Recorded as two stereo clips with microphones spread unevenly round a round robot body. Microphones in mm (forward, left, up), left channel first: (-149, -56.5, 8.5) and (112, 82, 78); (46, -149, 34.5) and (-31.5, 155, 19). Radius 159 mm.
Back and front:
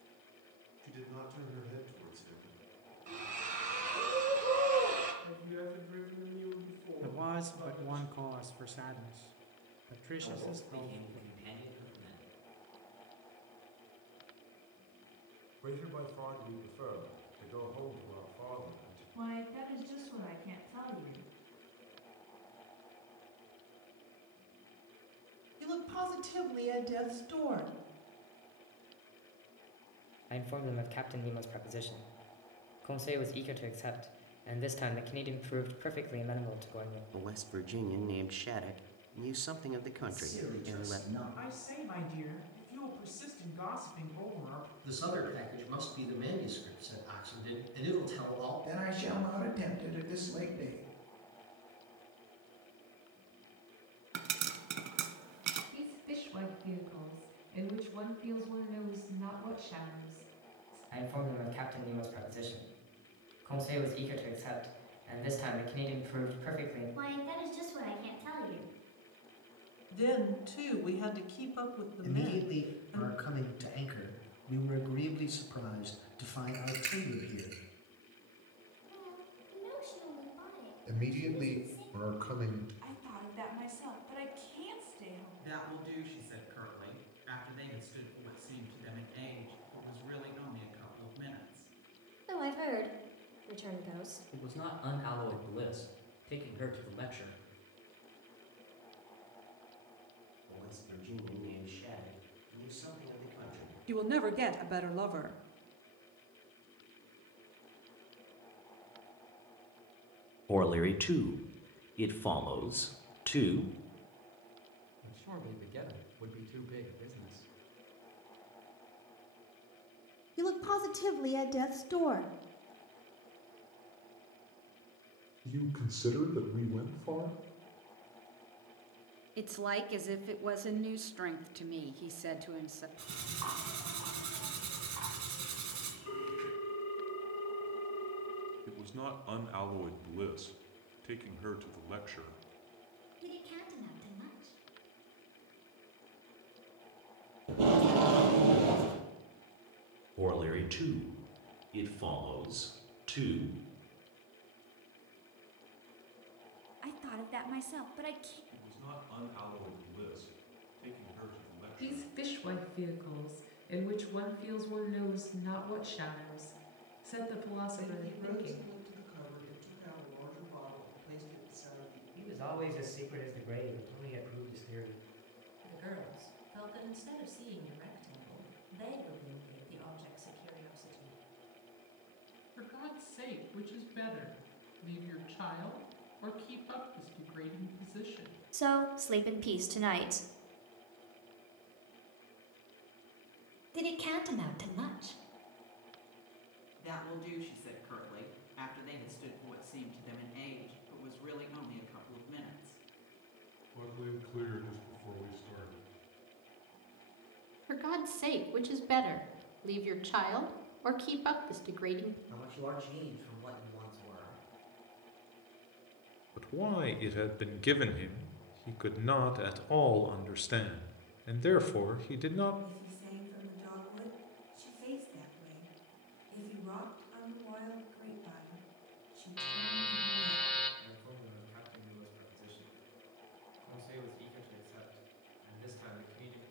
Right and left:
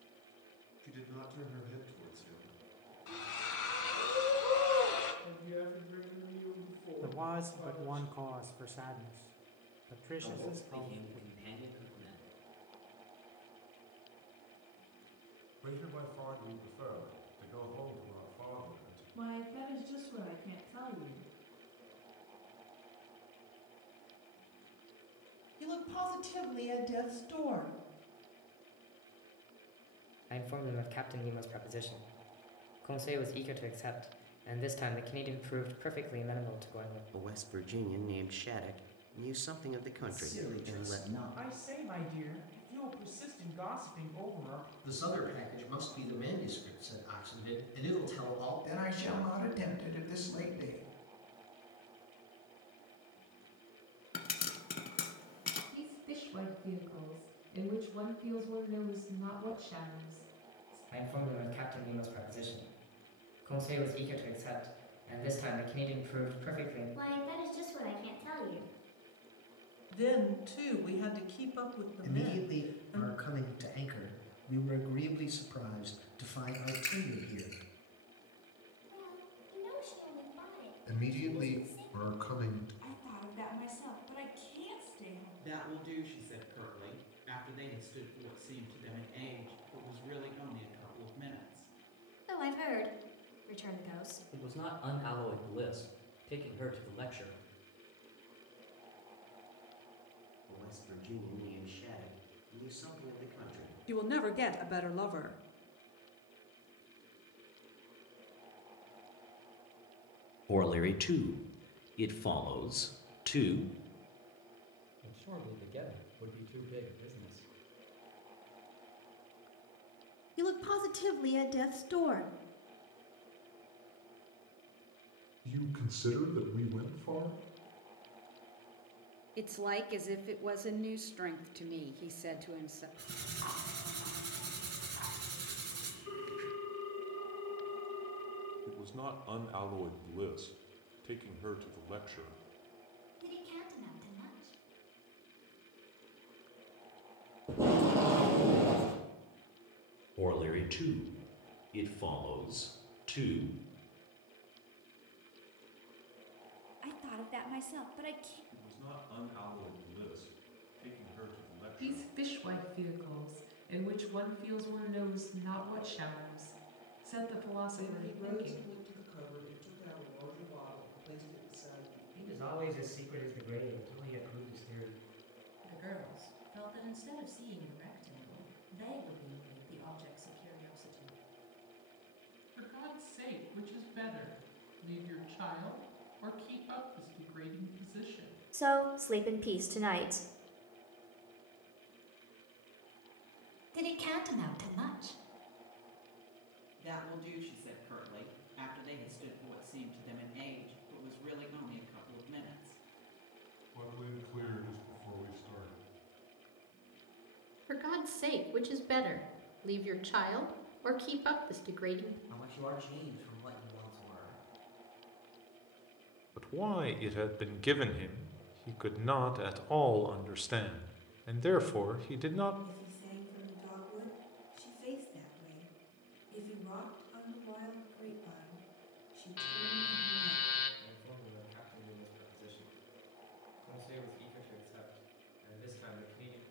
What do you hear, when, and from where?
0.8 s a man speaking: 10° left, 5.5 m
3.1 s a splash: 40° right, 1.7 m
5.2 s a woman speaking: 10° right, 6 m
7.0 s a man speaking: 40° left, 0.9 m
10.2 s a man speaking: 15° left, 6 m
15.6 s a man speaking: 65° left, 2.5 m
19.1 s a woman speaking: 45° left, 5 m
25.6 s a woman speaking: 5° right, 2.5 m
30.3 s a man speaking: 130° right, 1.2 m
37.1 s a man speaking: 75° left, 0.9 m
40.0 s a man speaking: 20° left, 3.5 m
41.4 s a woman speaking: 170° right, 2.0 m
44.8 s a man speaking: 20° right, 5.5 m
48.6 s a man speaking: 40° right, 3.5 m
54.1 s a pop: 10° right, 1.0 m
55.7 s a woman speaking: 50° left, 4.5 m
60.9 s a man speaking: 40° left, 5 m
67.0 s a woman speaking: straight ahead, 6.5 m
69.9 s a woman speaking: 125° right, 2 m
72.0 s a man speaking: 125° right, 3 m
76.5 s a rattle: 5° left, 6.5 m
78.9 s a woman speaking: 75° right, 3 m
80.9 s a man speaking: 40° right, 2 m
82.8 s a woman speaking: straight ahead, 3.5 m
85.4 s a woman speaking: 35° left, 7 m
92.3 s a woman speaking: 55° right, 1.8 m
94.3 s a man speaking: 145° right, 1.8 m
100.5 s a man speaking: 15° left, 6.5 m
103.9 s a woman speaking: 35° right, 1.0 m
110.5 s a man speaking: 105° right, 0.9 m
115.0 s a man speaking: 40° left, 2 m
120.4 s a woman speaking: 105° right, 1.1 m
125.5 s a man speaking: 115° left, 1.7 m
129.4 s a woman speaking: 70° left, 0.8 m
133.0 s cutlery clinking: 45° left, 3 m
136.1 s a ringtone: 125° right, 3 m
138.7 s a man speaking: 50° left, 1.0 m
143.2 s a woman speaking: 80° left, 1.9 m
147.5 s tape being pulled: 20° left, 3 m
150.2 s a man speaking: 20° right, 1.9 m
156.8 s a woman speaking: 80° left, 1.1 m
158.5 s a man speaking: 25° left, 5.5 m
161.8 s a woman speaking: 155° left, 3 m
167.8 s a woman speaking: straight ahead, 6.5 m
172.2 s a man speaking: 45° left, 4.5 m
175.6 s a woman speaking: 40° left, 5.5 m
182.6 s a woman speaking: 160° left, 3.5 m
188.5 s a woman speaking: 25° left, 1.3 m
193.7 s a woman speaking: 105° left, 1.8 m
196.8 s a woman speaking: 175° left, 3.5 m
203.7 s a man speaking: 110° right, 3.5 m
207.7 s a woman speaking: 60° left, 1.5 m
212.3 s a man speaking: 40° right, 2 m
216.4 s a man speaking: 170° right, 1.0 m
222.6 s a woman speaking: 5° right, 4.5 m
229.4 s a buzzer: 85° right, 1.4 m
230.8 s a man speaking: 5° right, 6 m